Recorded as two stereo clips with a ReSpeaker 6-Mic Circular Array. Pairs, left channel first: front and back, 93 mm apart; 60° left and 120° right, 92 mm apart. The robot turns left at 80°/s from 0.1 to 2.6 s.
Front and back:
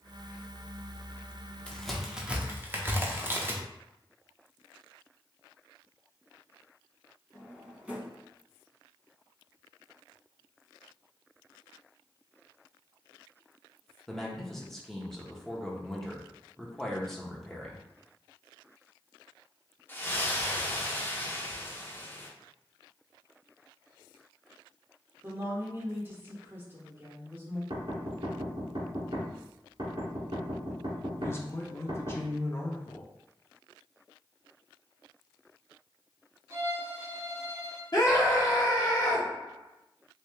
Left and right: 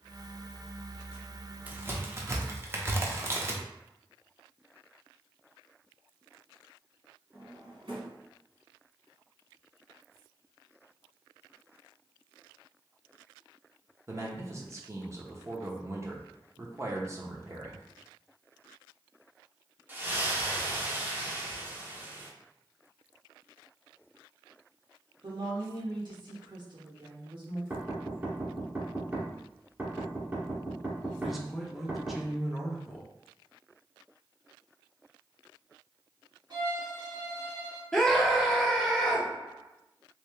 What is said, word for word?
The magnificent schemes of the foregoing winter required some repairing. The longing in me to see Crystal again was more. It's quite like the genuine article.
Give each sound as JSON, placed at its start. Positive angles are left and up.
{"t": 1.7, "sound": "a crack", "azimuth_deg": -70, "distance_m": 0.7}
{"t": 7.3, "sound": "a drawer", "azimuth_deg": -105, "distance_m": 1.1}
{"t": 14.1, "sound": "a man speaking", "azimuth_deg": -85, "distance_m": 0.7}
{"t": 19.9, "sound": "a splash", "azimuth_deg": -60, "distance_m": 0.7}
{"t": 25.2, "sound": "a woman speaking", "azimuth_deg": -120, "distance_m": 1.2}
{"t": 27.7, "sound": "knocking", "azimuth_deg": 175, "distance_m": 1.6}
{"t": 31.2, "sound": "a man speaking", "azimuth_deg": -35, "distance_m": 0.7}
{"t": 36.5, "sound": "a violin", "azimuth_deg": -130, "distance_m": 1.0}
{"t": 37.9, "sound": "a scream", "azimuth_deg": -20, "distance_m": 1.2}